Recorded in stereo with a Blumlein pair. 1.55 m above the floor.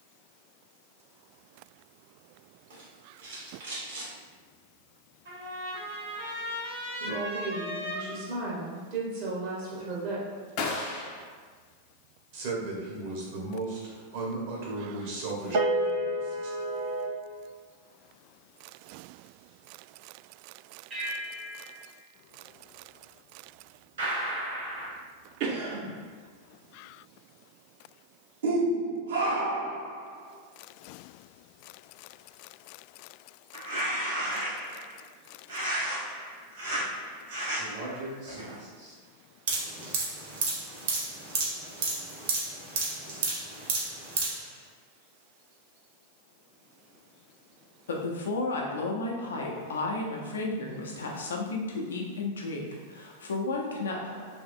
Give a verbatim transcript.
The old lady, when she smiled, did so last with her lip. Said that he was the most unutterably selfish man in existence. But before I blow my pipe, I and a friend here must have something to eat and drink, for one cannot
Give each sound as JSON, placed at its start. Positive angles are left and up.
{"t": 2.7, "sound": "a rattle", "azimuth_deg": -65, "distance_m": 1.5}
{"t": 5.2, "sound": "a trumpet", "azimuth_deg": -65, "distance_m": 1.8}
{"t": 7.0, "sound": "a woman speaking", "azimuth_deg": -50, "distance_m": 1.2}
{"t": 10.6, "sound": "a gunshot", "azimuth_deg": 40, "distance_m": 0.6}
{"t": 12.3, "sound": "a man speaking", "azimuth_deg": -50, "distance_m": 1.2}
{"t": 15.5, "sound": "a piano", "azimuth_deg": -55, "distance_m": 1.7}
{"t": 20.9, "sound": "a bell", "azimuth_deg": -20, "distance_m": 1.0}
{"t": 24.0, "sound": "a gunshot", "azimuth_deg": -60, "distance_m": 1.9}
{"t": 25.4, "sound": "a cough", "azimuth_deg": -45, "distance_m": 0.9}
{"t": 28.4, "sound": "a shout", "azimuth_deg": -65, "distance_m": 1.2}
{"t": 33.5, "sound": "tearing paper", "azimuth_deg": -60, "distance_m": 1.8}
{"t": 37.6, "sound": "a man speaking", "azimuth_deg": -50, "distance_m": 1.9}
{"t": 39.5, "sound": "dripping", "azimuth_deg": -55, "distance_m": 1.4}
{"t": 47.9, "sound": "a woman speaking", "azimuth_deg": 65, "distance_m": 0.6}